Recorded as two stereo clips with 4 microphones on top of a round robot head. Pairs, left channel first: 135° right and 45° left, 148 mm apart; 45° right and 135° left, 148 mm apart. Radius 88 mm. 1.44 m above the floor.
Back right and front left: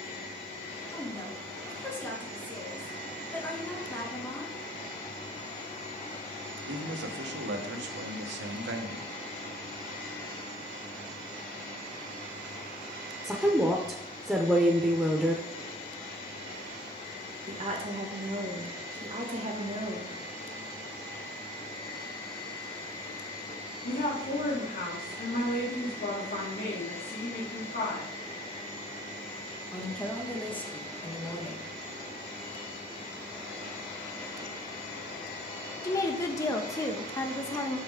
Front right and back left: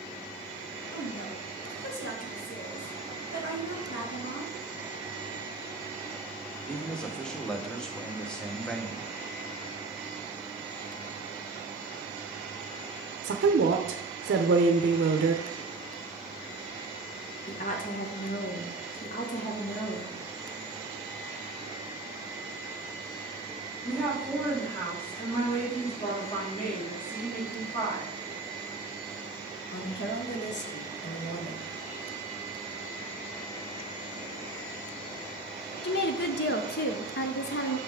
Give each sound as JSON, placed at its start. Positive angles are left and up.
{"t": 0.9, "sound": "a woman speaking", "azimuth_deg": -60, "distance_m": 2.0}
{"t": 6.7, "sound": "a man speaking", "azimuth_deg": 40, "distance_m": 0.9}
{"t": 13.2, "sound": "a woman speaking", "azimuth_deg": 130, "distance_m": 0.5}
{"t": 17.5, "sound": "a woman speaking", "azimuth_deg": -5, "distance_m": 1.5}
{"t": 23.8, "sound": "a woman speaking", "azimuth_deg": -105, "distance_m": 1.9}
{"t": 29.7, "sound": "a woman speaking", "azimuth_deg": -55, "distance_m": 1.0}
{"t": 35.8, "sound": "a woman speaking", "azimuth_deg": -65, "distance_m": 0.6}